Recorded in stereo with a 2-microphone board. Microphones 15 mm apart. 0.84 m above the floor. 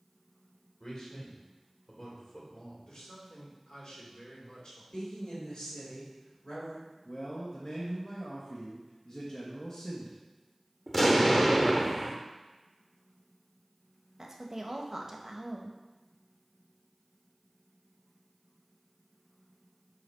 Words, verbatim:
Reasoning about football. There's something I should very much like. Speaking in this city, Reverend. Well, the man whom I offer you is a General Cindy. That's what they all thought at home.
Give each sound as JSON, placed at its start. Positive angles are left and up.
{"t": 0.8, "sound": "a man speaking", "side_deg": 60, "distance_m": 3.0}
{"t": 2.9, "sound": "a man speaking", "side_deg": 75, "distance_m": 2.5}
{"t": 4.9, "sound": "a woman speaking", "side_deg": 70, "distance_m": 3.0}
{"t": 7.0, "sound": "a man speaking", "side_deg": 40, "distance_m": 1.2}
{"t": 10.9, "sound": "an explosion", "side_deg": 20, "distance_m": 0.9}
{"t": 14.2, "sound": "a woman speaking", "side_deg": -30, "distance_m": 1.0}